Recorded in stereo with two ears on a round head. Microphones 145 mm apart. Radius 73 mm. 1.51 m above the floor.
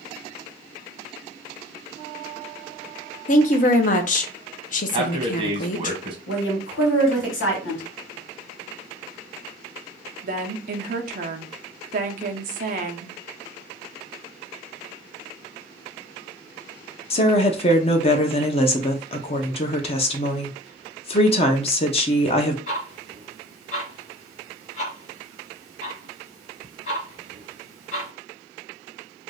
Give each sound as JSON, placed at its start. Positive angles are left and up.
{"t": 3.3, "sound": "a woman speaking", "side_deg": 50, "distance_m": 0.6}
{"t": 4.9, "sound": "a man speaking", "side_deg": -30, "distance_m": 0.7}
{"t": 6.3, "sound": "a woman speaking", "side_deg": 80, "distance_m": 1.5}
{"t": 10.2, "sound": "a woman speaking", "side_deg": -50, "distance_m": 0.6}
{"t": 17.1, "sound": "a woman speaking", "side_deg": 40, "distance_m": 0.6}
{"t": 22.7, "sound": "ticking", "side_deg": 45, "distance_m": 1.9}